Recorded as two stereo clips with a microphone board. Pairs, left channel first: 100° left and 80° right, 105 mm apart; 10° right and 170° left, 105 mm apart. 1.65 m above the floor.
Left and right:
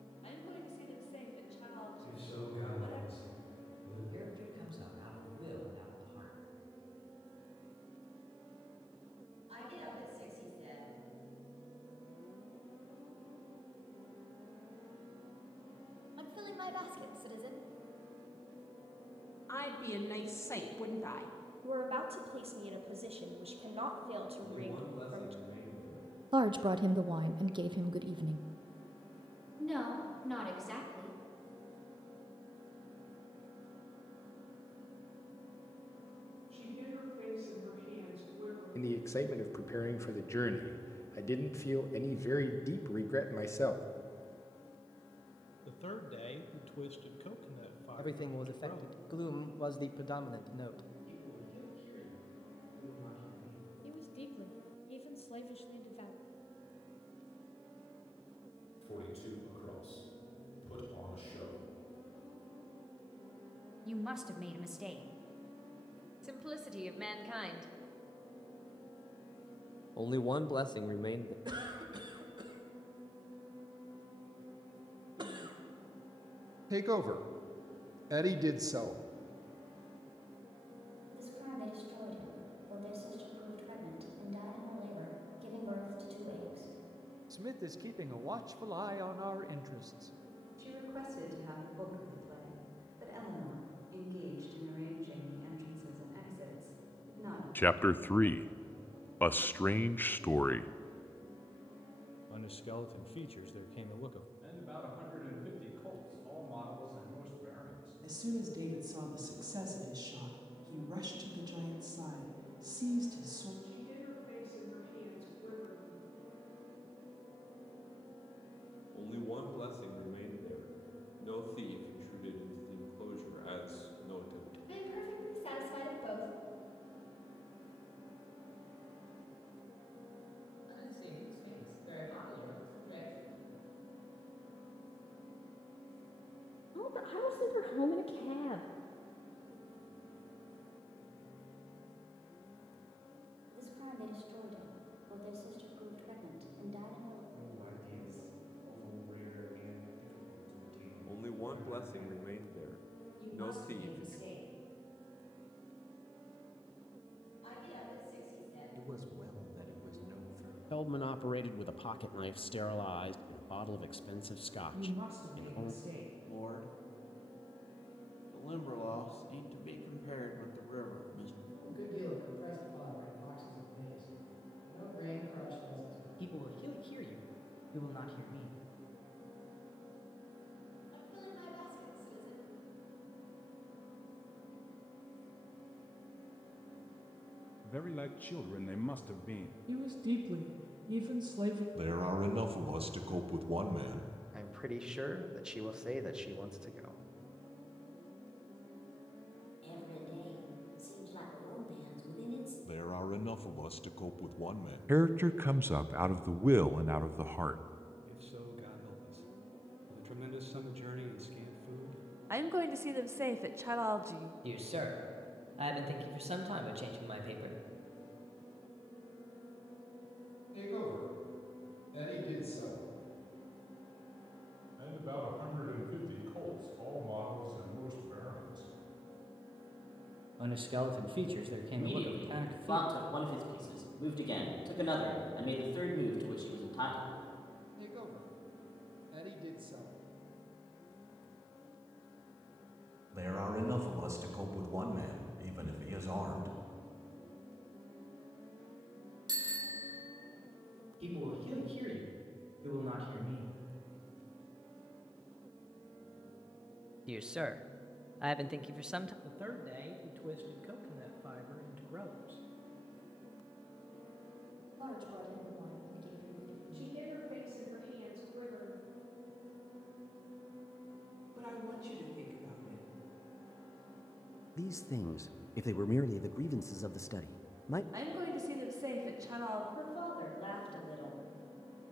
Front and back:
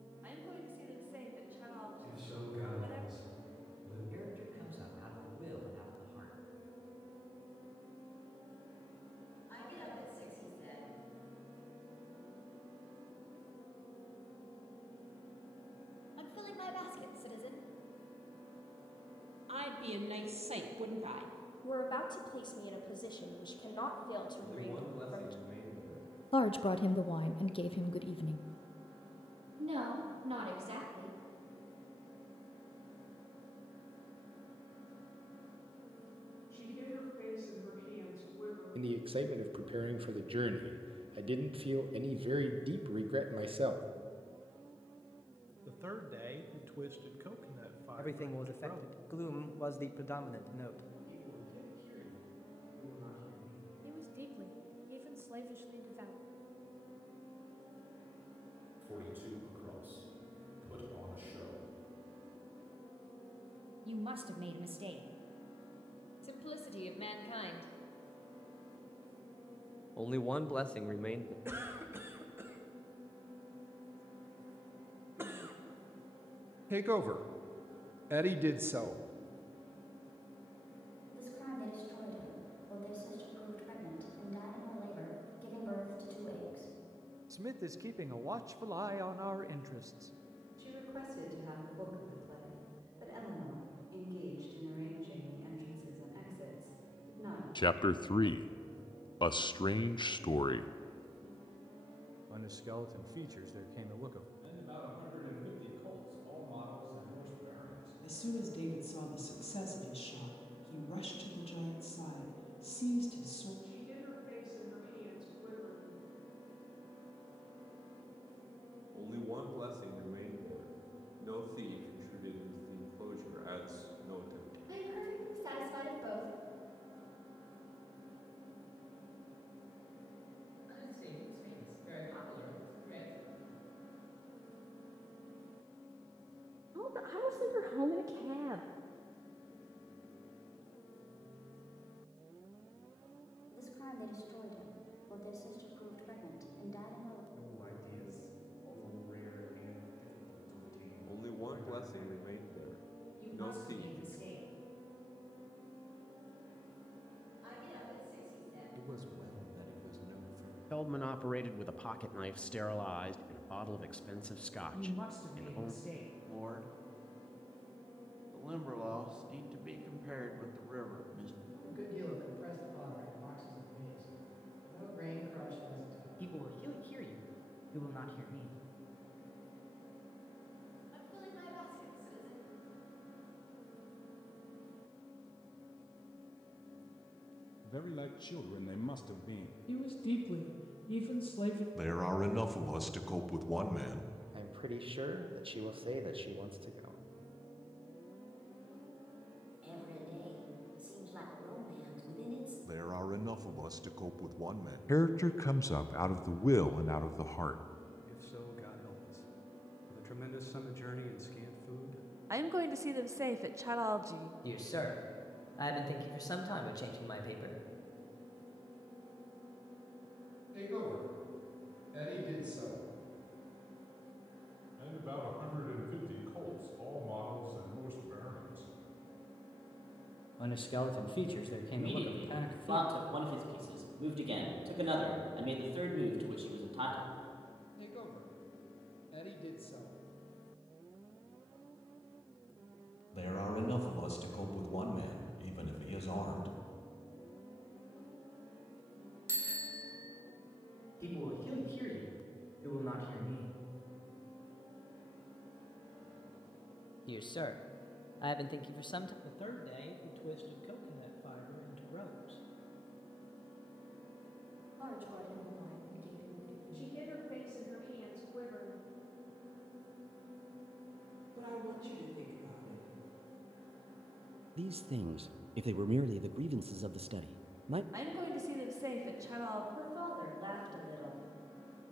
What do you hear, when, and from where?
0.2 s a woman speaking: 100° left, 3.5 m
2.0 s a man speaking: 85° left, 7 m
4.1 s a man speaking: 120° right, 4.5 m
9.5 s a woman speaking: 80° right, 7 m
16.2 s a woman speaking: 40° right, 1.7 m
19.5 s a woman speaking: 165° left, 1.5 m
21.6 s a woman speaking: 55° right, 1.6 m
24.4 s a man speaking: 70° left, 5.5 m
26.3 s a woman speaking: 35° right, 0.7 m
29.6 s a woman speaking: 170° right, 4 m
36.5 s a woman speaking: 70° right, 4.5 m
38.8 s a man speaking: 160° left, 1.1 m
45.6 s a man speaking: 105° left, 1.1 m
48.0 s a man speaking: 55° left, 0.8 m
51.1 s a man speaking: 110° left, 7 m
53.8 s a woman speaking: 105° left, 1.3 m
58.8 s a man speaking: 100° left, 5 m
63.9 s a woman speaking: 165° right, 1.5 m
66.2 s a woman speaking: 5° left, 1.4 m
70.0 s a man speaking: 65° left, 0.6 m
71.5 s a cough: 120° right, 1.7 m
76.7 s a woman speaking: 125° right, 0.8 m
81.1 s a woman speaking: 85° right, 5 m
87.3 s a man speaking: 130° right, 0.8 m
90.6 s a woman speaking: 135° right, 6.5 m
97.5 s a man speaking: 30° left, 0.5 m
102.3 s a man speaking: 120° left, 0.7 m
104.4 s a man speaking: 155° right, 2.5 m
108.0 s a woman speaking: 30° right, 2.5 m
113.6 s a woman speaking: 85° left, 5 m
118.9 s a man speaking: 115° left, 2 m
124.7 s a woman speaking: 115° left, 5.5 m
130.7 s a woman speaking: 60° left, 7.5 m
136.8 s a woman speaking: 115° left, 0.8 m
143.5 s a woman speaking: 70° right, 3.5 m
147.3 s a man speaking: 70° right, 4 m
151.1 s a man speaking: 35° left, 1.1 m
153.2 s a woman speaking: 65° left, 6 m
157.4 s a woman speaking: 90° left, 7 m
158.8 s a man speaking: 135° right, 1.7 m
160.7 s a man speaking: 70° left, 0.7 m
164.7 s a woman speaking: 95° right, 1.5 m
166.3 s a man speaking: 90° left, 1.6 m
171.4 s a man speaking: 70° left, 7 m
176.2 s a man speaking: 65° left, 1.6 m
180.9 s a woman speaking: 70° left, 6 m
187.6 s a man speaking: 25° left, 0.6 m
189.7 s a woman speaking: 35° right, 1.3 m
191.8 s a man speaking: 100° right, 1.3 m
194.3 s a man speaking: 160° right, 1.2 m
199.6 s a woman speaking: 90° left, 4.5 m
202.7 s a man speaking: 120° left, 0.7 m
204.9 s a man speaking: 25° right, 0.6 m
208.1 s a man speaking: 75° right, 1.3 m
212.3 s a woman speaking: 135° right, 0.8 m
214.4 s a man speaking: 65° right, 1.7 m
220.5 s a woman speaking: 95° left, 7 m
224.8 s a man speaking: 120° right, 5 m
230.4 s a man speaking: 45° right, 1.5 m
231.8 s a man speaking: 145° left, 3 m
237.8 s a woman speaking: 40° right, 1.8 m
243.1 s a man speaking: 15° right, 2.5 m
249.3 s a bicycle bell: 125° right, 2.5 m
251.0 s a man speaking: 75° right, 4.5 m
257.1 s a man speaking: 5° left, 0.6 m
259.2 s a man speaking: 5° right, 1.2 m
264.8 s a woman speaking: 120° right, 4.5 m
266.7 s a woman speaking: 75° right, 3 m
271.4 s a woman speaking: 135° right, 4 m
274.6 s a man speaking: 160° left, 0.5 m
277.9 s a woman speaking: 135° right, 2.5 m
279.8 s a woman speaking: 125° left, 4 m